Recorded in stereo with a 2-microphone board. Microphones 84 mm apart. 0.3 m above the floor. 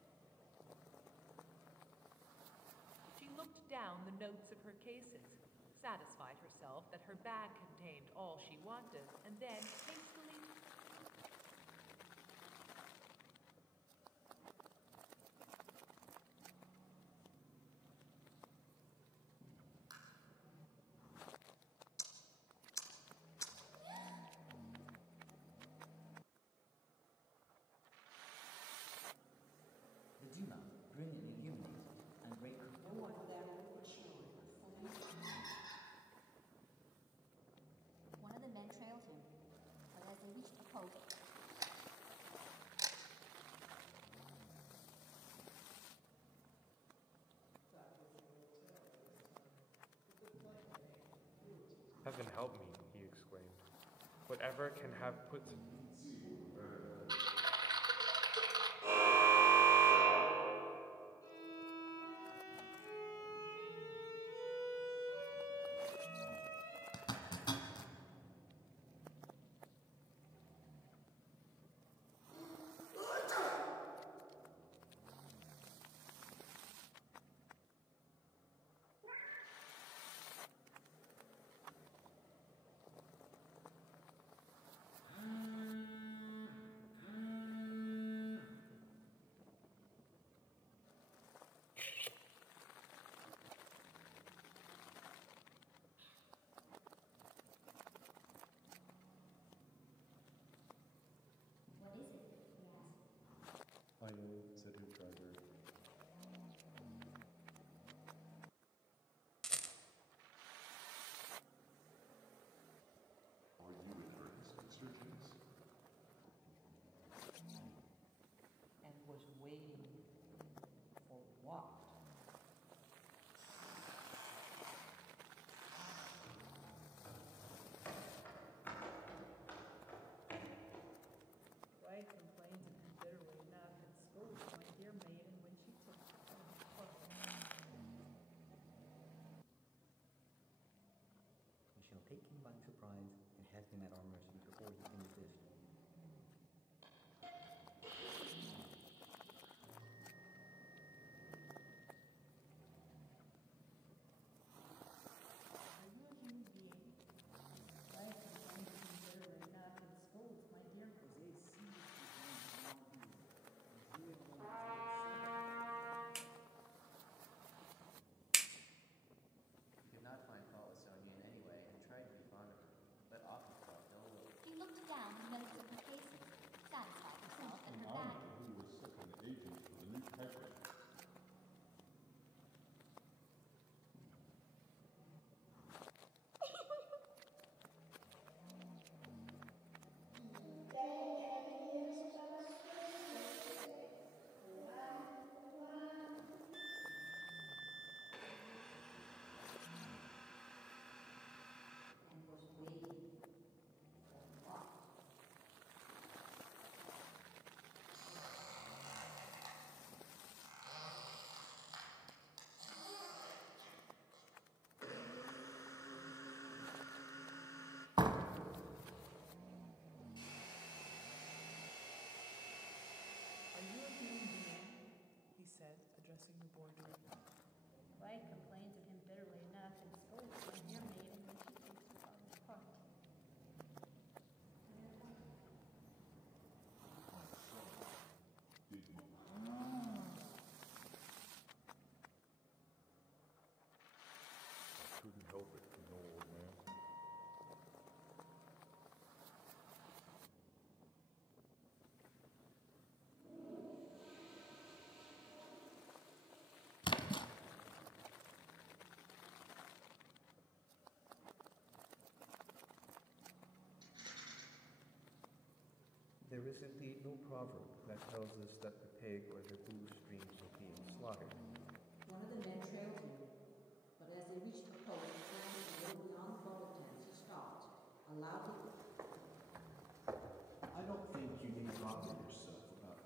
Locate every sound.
3.2 s a woman speaking: 20° right (ahead or behind), 1.0 m
9.5 s crumpling: 35° left (ahead or behind), 4 m
19.9 s tapping: 55° right (ahead or behind), 4 m
22.0 s ticking: 40° left (ahead or behind), 1.8 m
23.8 s a gasp: 65° right (ahead or behind), 2 m
30.2 s a man speaking: 30° left (ahead or behind), 2 m
32.8 s a woman speaking: 60° right (ahead or behind), 10 m
35.0 s laughter: 50° left (ahead or behind), 6.5 m
38.2 s a woman speaking: 50° right (ahead or behind), 1.9 m
41.1 s a camera shutter: 45° right (ahead or behind), 1.2 m
47.7 s a woman speaking: 55° left (ahead or behind), 9 m
52.0 s a man speaking: 15° left (ahead or behind), 0.9 m
55.7 s a man speaking: 30° left (ahead or behind), 10 m
57.1 s typing on a keyboard: 55° right (ahead or behind), 1.1 m
58.8 s a car horn: 35° right (ahead or behind), 6 m
61.2 s a violin: 40° left (ahead or behind), 9 m
66.9 s a zipper: 60° left (ahead or behind), 2 m
72.3 s a sneeze: 45° left (ahead or behind), 3.5 m
79.0 s a cat meowing: 80° right, 1.6 m
85.0 s a phone buzzing: 85° left, 4.5 m
91.8 s cutlery clinking: 20° left (ahead or behind), 0.6 m
96.0 s whispering: 25° right (ahead or behind), 4 m
101.8 s a woman speaking: 60° left (ahead or behind), 5 m
104.0 s a man speaking: 50° left (ahead or behind), 1.6 m
109.4 s a rattle: 5° left (ahead or behind), 1.4 m
113.6 s a man speaking: 55° right (ahead or behind), 3.5 m
118.8 s a woman speaking: 10° right (ahead or behind), 1.4 m
123.4 s a squeak: 45° right (ahead or behind), 9.5 m
126.2 s running footsteps: 20° left (ahead or behind), 8.5 m
131.7 s a woman speaking: 30° right (ahead or behind), 1.6 m
137.1 s crumpling: 20° left (ahead or behind), 0.6 m
141.8 s a man speaking: 25° right (ahead or behind), 1.3 m
146.8 s a hiss: 30° right (ahead or behind), 7 m
149.6 s a bell: 85° right, 3 m
155.8 s a woman speaking: 55° right (ahead or behind), 2.5 m
157.8 s a woman speaking: 50° left (ahead or behind), 2 m
161.0 s a man speaking: 30° left (ahead or behind), 3.5 m
164.4 s a trumpet: 20° right (ahead or behind), 7.5 m
166.2 s a clap: 5° right (ahead or behind), 0.8 m
169.8 s a man speaking: 40° left (ahead or behind), 2 m
174.4 s a woman speaking: 60° right (ahead or behind), 2 m
177.3 s a man speaking: 55° right (ahead or behind), 1.7 m
180.6 s tapping: 25° right (ahead or behind), 2.5 m
186.4 s a giggle: 20° right (ahead or behind), 0.9 m
190.2 s singing: 50° right (ahead or behind), 9 m
196.5 s a violin: 5° right (ahead or behind), 0.9 m
198.1 s a blender: 5° left (ahead or behind), 1.1 m
202.0 s a woman speaking: 35° left (ahead or behind), 9.5 m
207.9 s a squeak: 50° right (ahead or behind), 4 m
214.8 s a blender: 40° left (ahead or behind), 1.6 m
218.0 s a door slam: 65° right (ahead or behind), 1.4 m
220.2 s a hair dryer: 60° left (ahead or behind), 7 m
223.5 s a woman speaking: 30° right (ahead or behind), 1.7 m
227.9 s a woman speaking: 15° left (ahead or behind), 2 m
234.4 s a child speaking: 35° right (ahead or behind), 8.5 m
237.1 s a man speaking: 40° right (ahead or behind), 2.5 m
239.1 s a blender: 65° left (ahead or behind), 4 m
244.8 s a man speaking: 20° right (ahead or behind), 0.9 m
246.7 s a guitar: 50° right (ahead or behind), 1.3 m
253.1 s a toilet flushing: 5° right (ahead or behind), 7.5 m
256.8 s a splash: 75° left (ahead or behind), 0.8 m
263.8 s a rattle: 65° right (ahead or behind), 5 m
266.3 s a man speaking: 25° left (ahead or behind), 1.3 m
272.1 s a woman speaking: 55° left (ahead or behind), 5.5 m
278.6 s footsteps: 35° right (ahead or behind), 2 m
280.7 s a man speaking: 20° left (ahead or behind), 2.5 m